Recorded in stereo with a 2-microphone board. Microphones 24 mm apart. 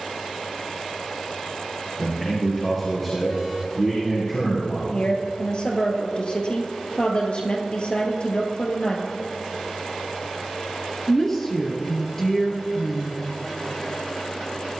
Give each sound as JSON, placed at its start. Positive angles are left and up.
{"t": 2.0, "sound": "a man speaking", "side_deg": 10, "distance_m": 5.0}
{"t": 4.9, "sound": "a woman speaking", "side_deg": 40, "distance_m": 2.5}
{"t": 11.1, "sound": "a woman speaking", "side_deg": 15, "distance_m": 2.5}